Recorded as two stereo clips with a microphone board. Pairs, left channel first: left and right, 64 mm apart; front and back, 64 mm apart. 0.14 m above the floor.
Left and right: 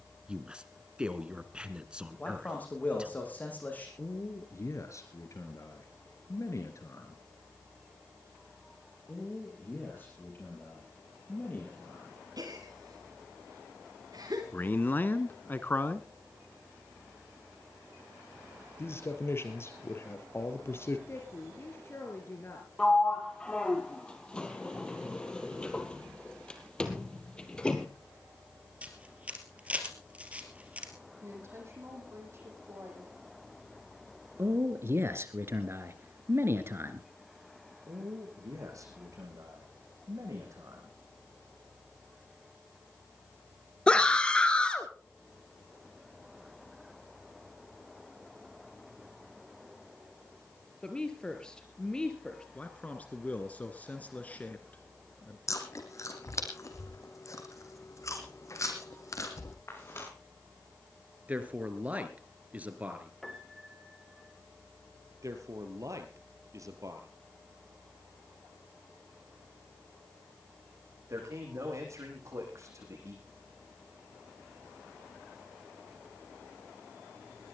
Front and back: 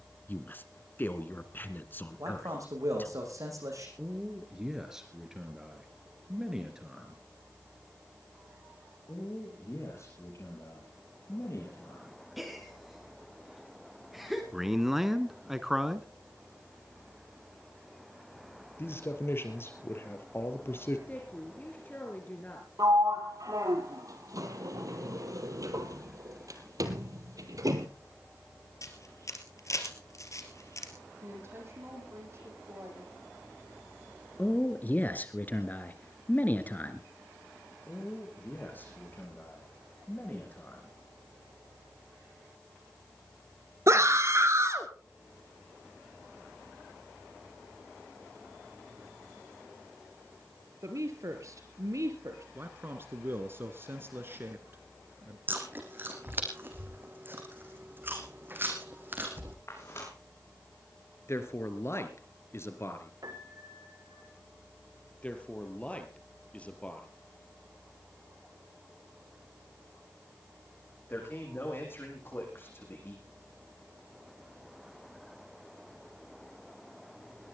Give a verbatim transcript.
You must feel your penance on Why earth. Why prompts the will so senseless? Oh, yes, returned I, many a time. Oh, yes, returned I, many a time. Greenland? I cried. These definitions would have all the precision. Dickie, you surely do not. Intentional breach of coitus. Oh, yes, returned I, many a time. Oh, yes, returned I, many a time. But me first, me first. Why prompts the will so senseless shaped? Therefore light is a body. Therefore light is a body. There came no answering clicks to the heat.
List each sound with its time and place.
0.3 s a woman speaking: 25° right, 1.5 m
2.2 s a man speaking: 155° left, 7 m
4.0 s a man speaking: 100° left, 2.5 m
9.1 s a man speaking: 35° left, 4.5 m
12.4 s a gasp: 90° right, 4.5 m
14.5 s a man speaking: 100° left, 1.2 m
18.8 s a man speaking: 45° left, 3 m
21.1 s a woman speaking: 55° left, 2.5 m
22.8 s a sliding door: 165° left, 2.0 m
28.8 s a camera shutter: 25° right, 3.5 m
31.2 s a woman speaking: 135° right, 8 m
34.4 s a man speaking: 55° right, 2.0 m
37.9 s a man speaking: 60° right, 6.5 m
43.9 s a scream: 160° left, 2 m
50.8 s a woman speaking: 165° left, 3 m
52.5 s a man speaking: 145° left, 1.6 m
55.5 s chewing: 125° left, 3 m
59.7 s tearing paper: 45° left, 9 m
61.3 s a man speaking: 30° right, 2.5 m
63.2 s a piano: 175° left, 4 m
65.2 s a man speaking: 65° right, 3 m
71.1 s a man speaking: 55° right, 8 m